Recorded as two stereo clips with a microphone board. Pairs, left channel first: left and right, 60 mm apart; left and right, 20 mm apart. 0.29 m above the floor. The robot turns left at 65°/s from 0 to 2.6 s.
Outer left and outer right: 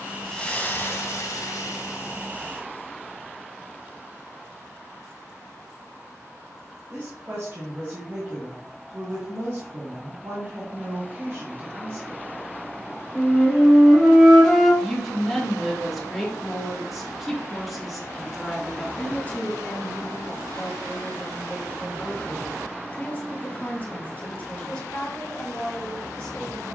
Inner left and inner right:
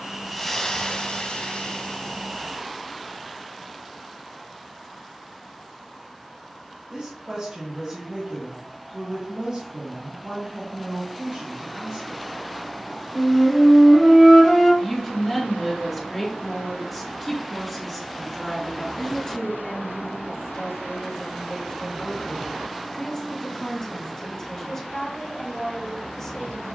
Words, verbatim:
This question was irregular, for with most women one had no occasion to ask it. You can then live as great lords, keep horses, and drive a yacht. Hitherto ambiguous spellbreakers and invaders were located. Transfer the content to the table. She was proudly and loyally stated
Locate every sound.
0.2 s a splash: 175° left, 0.6 m; by 2.6 s 20° left, 0.6 m
6.9 s a woman speaking: 50° right (ahead or behind), 1.6 m
13.2 s a flute: 10° left (ahead or behind), 1.5 m
14.8 s a woman speaking: centre (ahead or behind), 1.4 m
19.0 s a woman speaking: 30° left (ahead or behind), 1.7 m
24.6 s a woman speaking: 20° left (ahead or behind), 1.1 m